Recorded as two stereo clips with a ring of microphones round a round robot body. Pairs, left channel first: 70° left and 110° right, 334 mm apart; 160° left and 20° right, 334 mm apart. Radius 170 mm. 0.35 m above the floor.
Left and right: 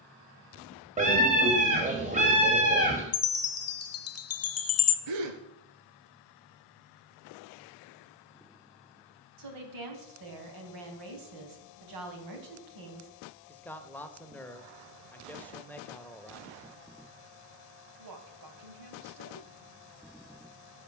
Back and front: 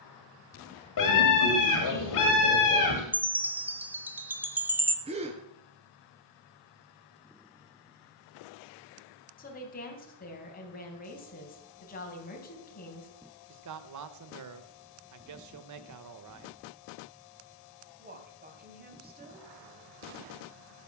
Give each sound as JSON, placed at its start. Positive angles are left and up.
{"t": 1.0, "sound": "a scream", "azimuth_deg": 180, "distance_m": 2.0}
{"t": 3.1, "sound": "a chime", "azimuth_deg": 60, "distance_m": 1.4}
{"t": 5.1, "sound": "a gasp", "azimuth_deg": -95, "distance_m": 2.0}
{"t": 9.4, "sound": "a woman speaking", "azimuth_deg": -135, "distance_m": 3.0}
{"t": 13.5, "sound": "a man speaking", "azimuth_deg": -15, "distance_m": 1.2}
{"t": 18.0, "sound": "a woman speaking", "azimuth_deg": -85, "distance_m": 2.5}